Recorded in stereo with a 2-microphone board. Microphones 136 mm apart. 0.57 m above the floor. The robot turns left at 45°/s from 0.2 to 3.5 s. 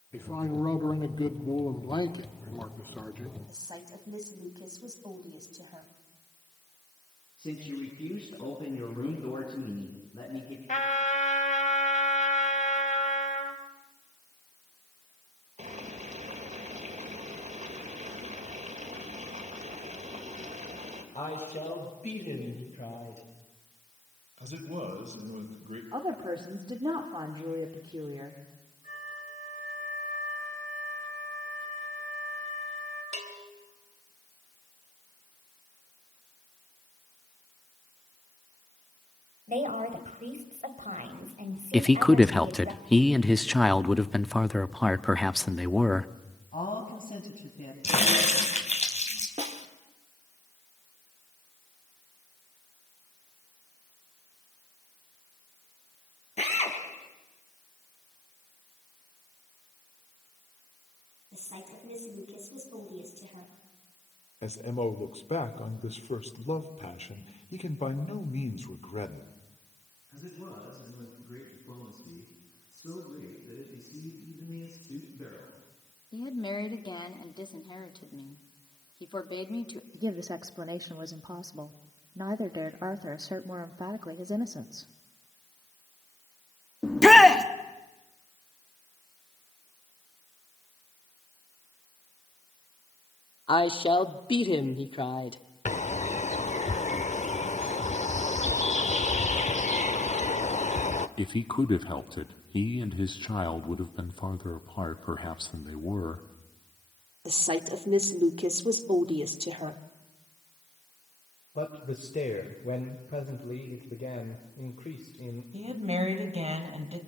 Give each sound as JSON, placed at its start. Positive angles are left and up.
{"t": 0.1, "sound": "a man speaking", "azimuth_deg": 150, "distance_m": 1.3}
{"t": 3.5, "sound": "a woman speaking", "side_deg": -30, "distance_m": 3.0}
{"t": 7.4, "sound": "a man speaking", "side_deg": 35, "distance_m": 5.0}
{"t": 10.7, "sound": "a trumpet", "side_deg": 70, "distance_m": 2.5}
{"t": 15.6, "sound": "boiling", "side_deg": -65, "distance_m": 3.0}
{"t": 21.1, "sound": "a woman speaking", "side_deg": 60, "distance_m": 8.5}
{"t": 24.4, "sound": "a man speaking", "side_deg": -60, "distance_m": 3.0}
{"t": 25.9, "sound": "a woman speaking", "side_deg": -35, "distance_m": 1.8}
{"t": 28.8, "sound": "a flute", "side_deg": 65, "distance_m": 6.5}
{"t": 33.1, "sound": "a bell", "side_deg": -60, "distance_m": 3.0}
{"t": 39.5, "sound": "a woman speaking", "side_deg": -65, "distance_m": 2.5}
{"t": 41.7, "sound": "a man speaking", "side_deg": 5, "distance_m": 0.6}
{"t": 46.5, "sound": "a woman speaking", "side_deg": 75, "distance_m": 4.5}
{"t": 47.8, "sound": "a crack", "side_deg": 55, "distance_m": 3.0}
{"t": 49.4, "sound": "a snare drum", "side_deg": -50, "distance_m": 1.6}
{"t": 56.4, "sound": "a drill", "side_deg": 55, "distance_m": 4.5}
{"t": 61.3, "sound": "a woman speaking", "side_deg": -50, "distance_m": 6.5}
{"t": 64.4, "sound": "a man speaking", "side_deg": 55, "distance_m": 1.5}
{"t": 70.1, "sound": "a man speaking", "side_deg": 25, "distance_m": 7.0}
{"t": 76.1, "sound": "a woman speaking", "side_deg": 35, "distance_m": 1.4}
{"t": 79.9, "sound": "a woman speaking", "side_deg": -25, "distance_m": 0.8}
{"t": 86.8, "sound": "a shout", "side_deg": 5, "distance_m": 1.3}
{"t": 93.5, "sound": "a woman speaking", "side_deg": 40, "distance_m": 1.0}
{"t": 95.7, "sound": "a bird", "side_deg": 60, "distance_m": 0.8}
{"t": 101.2, "sound": "a man speaking", "side_deg": 35, "distance_m": 0.8}
{"t": 107.2, "sound": "a woman speaking", "side_deg": -45, "distance_m": 1.4}
{"t": 111.5, "sound": "a man speaking", "side_deg": 70, "distance_m": 1.8}
{"t": 115.5, "sound": "a woman speaking", "side_deg": -50, "distance_m": 3.5}